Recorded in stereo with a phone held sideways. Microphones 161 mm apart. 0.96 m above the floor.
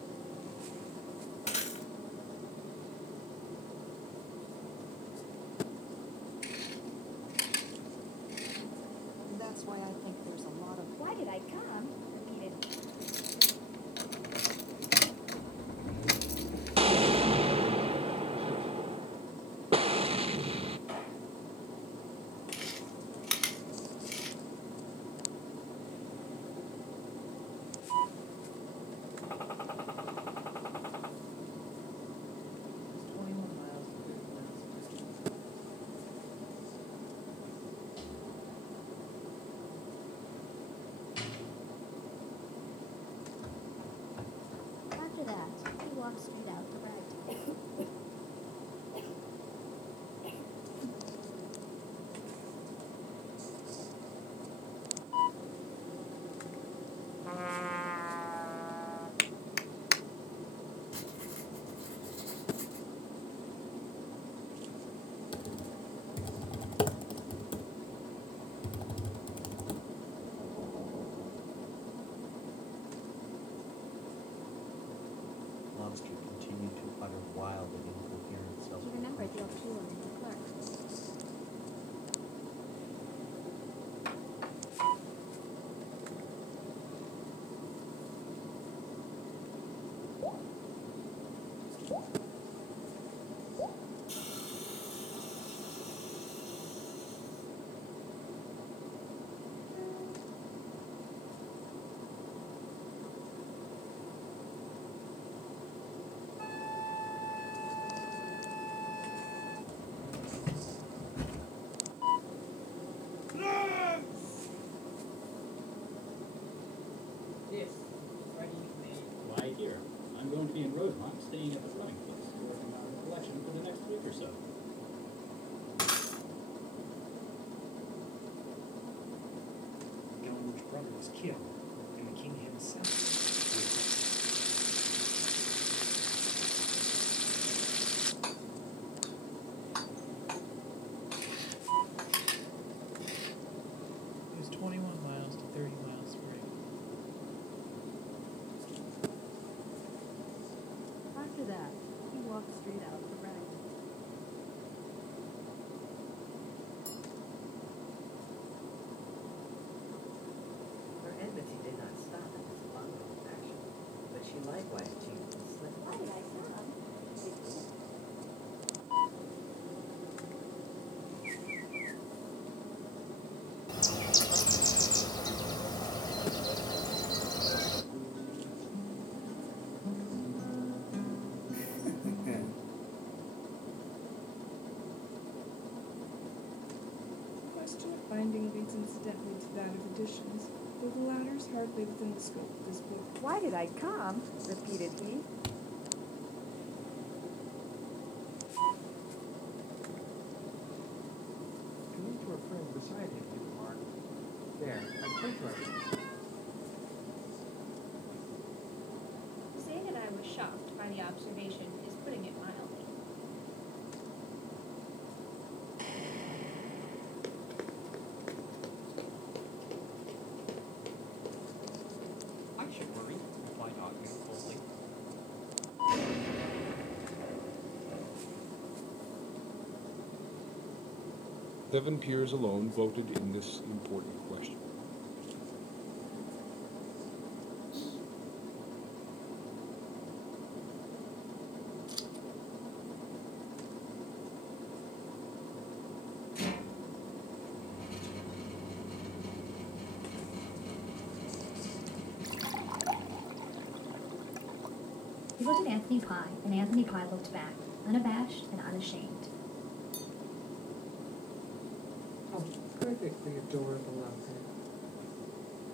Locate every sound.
1.5 s breaking glass: 45° left (ahead or behind), 1.2 m
6.4 s chewing: 90° left, 5 m
9.3 s a woman speaking: 30° right (ahead or behind), 0.8 m
11.0 s a woman speaking: 45° left (ahead or behind), 1.2 m
12.6 s keys jangling: 85° left, 0.8 m
16.8 s an explosion: 35° right (ahead or behind), 0.5 m
20.9 s a gunshot: 10° right (ahead or behind), 6 m
22.5 s chewing: 5° left (ahead or behind), 2.5 m
29.2 s a gunshot: 15° left (ahead or behind), 0.8 m
32.9 s a woman speaking: 80° left, 5 m
38.0 s a rattle: 30° left (ahead or behind), 1.9 m
43.4 s running footsteps: 25° right (ahead or behind), 1.4 m; by 45.9 s centre (ahead or behind), 4 m
45.0 s a woman speaking: 25° left (ahead or behind), 0.9 m
47.3 s a cough: 50° left (ahead or behind), 1.8 m
57.2 s a trumpet: centre (ahead or behind), 1.2 m
59.2 s a clap: 80° left, 0.7 m
60.9 s writing: 35° right (ahead or behind), 5.5 m
65.3 s typing on a keyboard: 30° left (ahead or behind), 0.8 m
70.2 s knocking: 5° right (ahead or behind), 6 m
75.7 s a man speaking: 40° left (ahead or behind), 1.8 m
78.8 s a woman speaking: 15° left (ahead or behind), 0.7 m
84.0 s knocking: 85° left, 3.5 m
90.2 s dripping: 25° left (ahead or behind), 0.7 m
94.1 s a hiss: 40° left (ahead or behind), 2.5 m
99.7 s a piano: 80° left, 3.5 m
106.4 s a flute: 80° left, 2.5 m
109.7 s a cupboard door: 15° left (ahead or behind), 4 m
113.3 s a shout: 70° left (ahead or behind), 3.5 m
117.5 s a man speaking: 75° left (ahead or behind), 4 m
119.2 s a man speaking: 45° right (ahead or behind), 3.5 m
125.8 s breaking glass: 25° left (ahead or behind), 1.5 m
130.2 s a man speaking: 50° left (ahead or behind), 2 m
132.8 s frying: 5° left (ahead or behind), 0.6 m
138.2 s hammering: 5° left (ahead or behind), 6.5 m
141.2 s chewing: 25° right (ahead or behind), 5 m
144.3 s a woman speaking: 55° right (ahead or behind), 1.2 m
151.2 s a woman speaking: 10° left (ahead or behind), 1.1 m
156.8 s a bell: 15° left (ahead or behind), 2 m
161.0 s a man speaking: 10° left (ahead or behind), 3 m
165.8 s a woman speaking: 45° right (ahead or behind), 5 m
171.2 s a bird: 45° left (ahead or behind), 4 m
173.7 s a bird: 25° left (ahead or behind), 1.1 m
177.9 s a guitar: 5° left (ahead or behind), 3.5 m
181.5 s laughter: 60° left (ahead or behind), 1.5 m
187.4 s a woman speaking: 60° left (ahead or behind), 1.2 m
193.2 s a woman speaking: 15° right (ahead or behind), 0.8 m
195.4 s a thud: 30° right (ahead or behind), 0.6 m
201.9 s a man speaking: 15° left (ahead or behind), 1.1 m
204.7 s a squeak: 30° left (ahead or behind), 1.9 m
209.6 s a woman speaking: 40° right (ahead or behind), 2 m
215.8 s an explosion: 55° right (ahead or behind), 0.9 m
217.2 s running footsteps: 15° right (ahead or behind), 0.9 m; by 223.4 s 75° left (ahead or behind), 3 m
222.6 s a man speaking: 45° left (ahead or behind), 1.3 m
225.9 s an explosion: centre (ahead or behind), 7 m
231.7 s a man speaking: 40° right (ahead or behind), 0.6 m
237.7 s whispering: 75° left (ahead or behind), 2.5 m
241.9 s scissors: 25° right (ahead or behind), 0.6 m
246.3 s a rattle: 65° left (ahead or behind), 3.5 m
252.2 s a splash: 25° right (ahead or behind), 0.5 m
255.4 s a woman speaking: centre (ahead or behind), 6 m
259.9 s a bell: 35° right (ahead or behind), 1.5 m
262.3 s a woman speaking: 15° right (ahead or behind), 4 m